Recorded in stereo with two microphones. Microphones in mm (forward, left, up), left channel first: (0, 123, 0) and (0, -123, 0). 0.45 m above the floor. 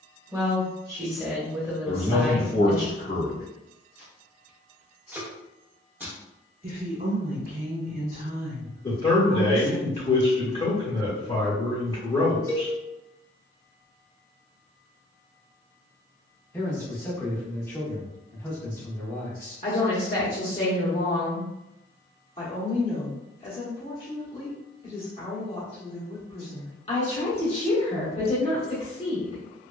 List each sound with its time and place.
0.3 s a woman speaking: 15° right (ahead or behind), 1.1 m
1.9 s a man speaking: 35° left (ahead or behind), 1.4 m
4.0 s tape being pulled: 10° right (ahead or behind), 0.6 m
6.6 s a woman speaking: 35° right (ahead or behind), 1.4 m
8.8 s a man speaking: 25° left (ahead or behind), 0.9 m
12.5 s a cowbell: 10° left (ahead or behind), 0.7 m
16.5 s a man speaking: 10° left (ahead or behind), 0.7 m
19.6 s a woman speaking: 35° left (ahead or behind), 0.8 m
22.4 s a woman speaking: 20° left (ahead or behind), 0.8 m
26.9 s a woman speaking: 25° left (ahead or behind), 1.0 m